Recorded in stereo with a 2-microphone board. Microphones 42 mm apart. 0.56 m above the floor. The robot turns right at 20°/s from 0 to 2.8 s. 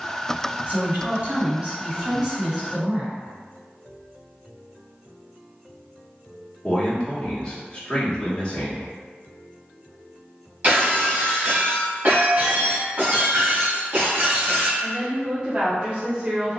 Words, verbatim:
So in twelve times, he fronts his Gamora. Boy and ponies strangely missing. And then he looked about. There's his cereal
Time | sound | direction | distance
0.7 | a woman speaking | 60° right | 1.7 m
6.6 | a man speaking | 25° left (ahead or behind) | 1.1 m
10.6 | breaking glass | 45° right (ahead or behind) | 1.6 m
14.8 | a woman speaking | 35° right (ahead or behind) | 1.0 m